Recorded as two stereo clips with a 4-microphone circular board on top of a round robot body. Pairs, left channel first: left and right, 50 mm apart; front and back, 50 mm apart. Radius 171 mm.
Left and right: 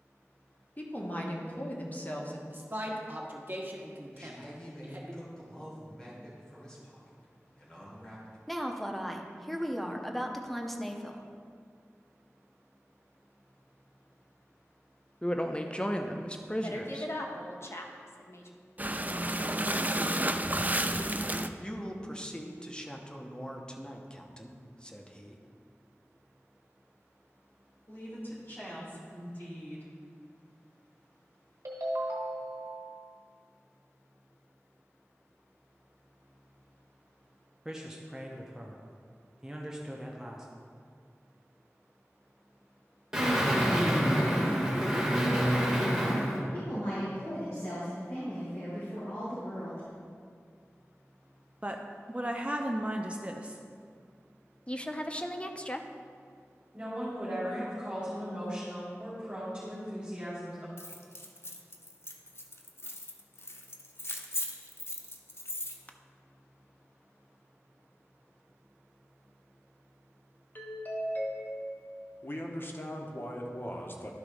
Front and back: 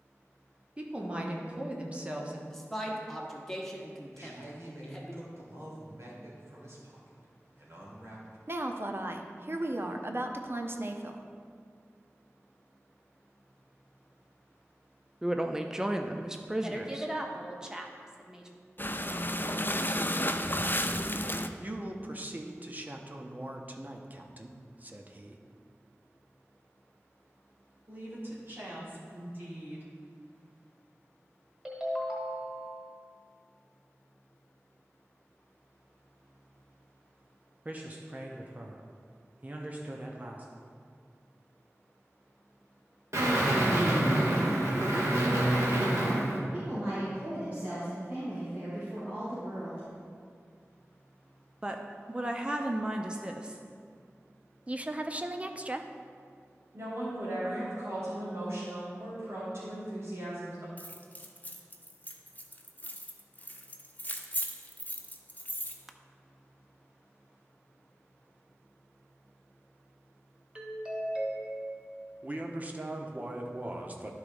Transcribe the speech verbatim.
People might employ themselves in despite objurgation and contempt. He took the loaf of magnet from his pocket and unwrapped it. Now, thought I, here we are, about to climb Snaithville. We would only join them as prisoners. Better give it up, old chap, said Major. You will proceed to Chateau Noir tonight, Captain, said he. Leave it to chance, indeed. Gracious prayed with her. He understood at last. People might employ themselves in family affair before all the world. But what I have in mind is this. You shall have a shilling extra. No one would ever have called him emotional or prone to enthusiasm. We understand why it was that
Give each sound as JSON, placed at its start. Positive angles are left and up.
{"t": 0.8, "sound": "a woman speaking", "azimuth_deg": 125, "distance_m": 1.5}
{"t": 2.5, "sound": "a man speaking", "azimuth_deg": -80, "distance_m": 1.6}
{"t": 4.1, "sound": "a man speaking", "azimuth_deg": 165, "distance_m": 3.0}
{"t": 8.5, "sound": "a woman speaking", "azimuth_deg": 175, "distance_m": 0.9}
{"t": 15.2, "sound": "a woman speaking", "azimuth_deg": 120, "distance_m": 0.7}
{"t": 16.6, "sound": "a woman speaking", "azimuth_deg": 105, "distance_m": 1.3}
{"t": 18.8, "sound": "breathing", "azimuth_deg": -35, "distance_m": 0.5}
{"t": 21.6, "sound": "a man speaking", "azimuth_deg": 150, "distance_m": 1.1}
{"t": 27.9, "sound": "a woman speaking", "azimuth_deg": 140, "distance_m": 3.0}
{"t": 31.6, "sound": "a ringtone", "azimuth_deg": -100, "distance_m": 1.5}
{"t": 37.6, "sound": "a man speaking", "azimuth_deg": -160, "distance_m": 1.0}
{"t": 43.1, "sound": "a drill", "azimuth_deg": -170, "distance_m": 2.0}
{"t": 46.5, "sound": "a woman speaking", "azimuth_deg": 120, "distance_m": 3.5}
{"t": 51.6, "sound": "a woman speaking", "azimuth_deg": -130, "distance_m": 0.8}
{"t": 54.7, "sound": "a woman speaking", "azimuth_deg": 140, "distance_m": 0.7}
{"t": 56.7, "sound": "a woman speaking", "azimuth_deg": -155, "distance_m": 2.5}
{"t": 60.8, "sound": "keys jangling", "azimuth_deg": 55, "distance_m": 0.9}
{"t": 65.9, "sound": "crushing", "azimuth_deg": 90, "distance_m": 0.8}
{"t": 70.5, "sound": "a doorbell", "azimuth_deg": 120, "distance_m": 1.5}
{"t": 72.2, "sound": "a man speaking", "azimuth_deg": 125, "distance_m": 1.1}